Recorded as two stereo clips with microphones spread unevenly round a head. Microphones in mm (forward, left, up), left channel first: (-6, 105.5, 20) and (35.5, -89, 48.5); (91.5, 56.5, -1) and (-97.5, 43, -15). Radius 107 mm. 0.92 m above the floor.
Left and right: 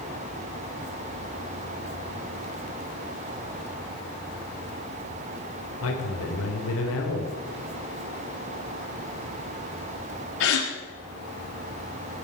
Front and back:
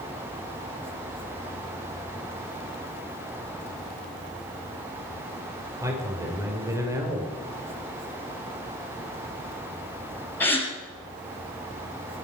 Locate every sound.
5.8 s a man speaking: 110° left, 3 m
10.4 s a gasp: 85° left, 4 m